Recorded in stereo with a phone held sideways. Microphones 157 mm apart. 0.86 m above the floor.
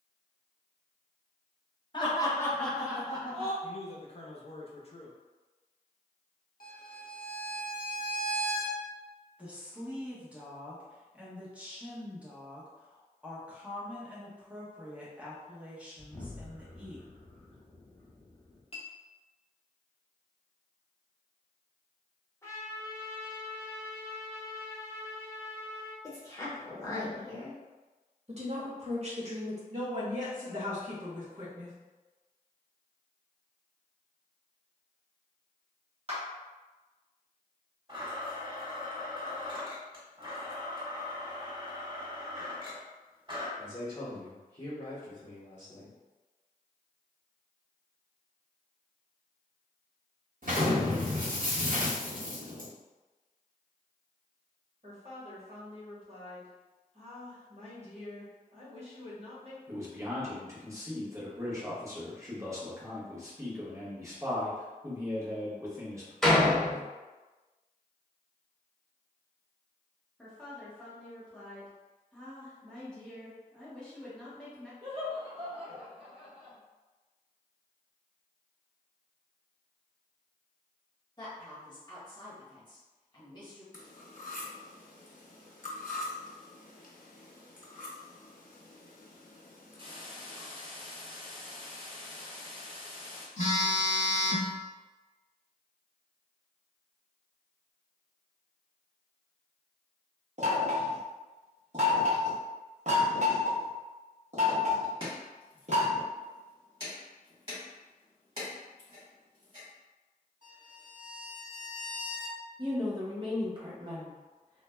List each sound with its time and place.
1.9 s laughter: 35° left (ahead or behind), 0.8 m; by 3.5 s 40° right (ahead or behind), 0.6 m
3.6 s a man speaking: 45° left (ahead or behind), 0.6 m
6.6 s a violin: 75° left (ahead or behind), 0.5 m
9.4 s a woman speaking: 10° right (ahead or behind), 0.8 m
16.0 s an explosion: 25° left (ahead or behind), 0.9 m
18.7 s a clink: 40° left (ahead or behind), 0.5 m
22.4 s a trumpet: 20° left (ahead or behind), 0.9 m
26.0 s a woman speaking: 20° left (ahead or behind), 1.0 m
28.3 s a woman speaking: 45° right (ahead or behind), 0.8 m
29.7 s a woman speaking: 60° right (ahead or behind), 1.2 m
36.1 s a clap: 45° right (ahead or behind), 0.9 m
37.9 s a blender: 35° right (ahead or behind), 1.2 m
43.6 s a man speaking: 35° left (ahead or behind), 0.8 m
50.4 s an explosion: 65° right (ahead or behind), 0.9 m
54.8 s a woman speaking: 45° right (ahead or behind), 1.2 m
59.7 s a man speaking: 20° right (ahead or behind), 0.9 m
66.2 s a door slam: 5° left (ahead or behind), 0.6 m
70.2 s a woman speaking: 5° left (ahead or behind), 0.9 m
74.8 s laughter: 40° right (ahead or behind), 1.0 m
81.2 s a woman speaking: 30° left (ahead or behind), 1.3 m
83.7 s cutlery clinking: 60° left (ahead or behind), 0.6 m
89.8 s a hiss: 35° right (ahead or behind), 1.4 m
93.4 s a phone buzzing: 50° left (ahead or behind), 0.9 m
100.4 s knocking: 50° right (ahead or behind), 0.8 m
105.0 s chopping: 40° right (ahead or behind), 1.4 m
110.4 s a violin: 30° right (ahead or behind), 1.0 m
112.6 s a woman speaking: 30° right (ahead or behind), 0.8 m